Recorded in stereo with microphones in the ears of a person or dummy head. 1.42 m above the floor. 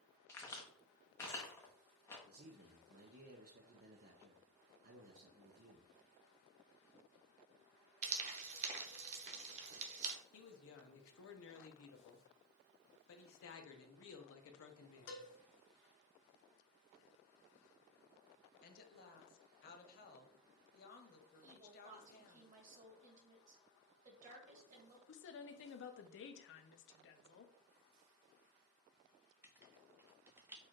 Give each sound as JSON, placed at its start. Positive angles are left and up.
{"t": 0.3, "sound": "a crack", "side_deg": 15, "distance_m": 0.9}
{"t": 2.3, "sound": "a man speaking", "side_deg": -50, "distance_m": 0.6}
{"t": 8.0, "sound": "frying", "side_deg": -40, "distance_m": 1.0}
{"t": 10.3, "sound": "a man speaking", "side_deg": 75, "distance_m": 0.7}
{"t": 15.1, "sound": "a cowbell", "side_deg": 60, "distance_m": 1.4}
{"t": 18.6, "sound": "a woman speaking", "side_deg": 50, "distance_m": 0.9}
{"t": 21.4, "sound": "a woman speaking", "side_deg": -40, "distance_m": 1.4}
{"t": 25.1, "sound": "a woman speaking", "side_deg": 65, "distance_m": 0.6}
{"t": 29.4, "sound": "writing", "side_deg": -10, "distance_m": 0.5}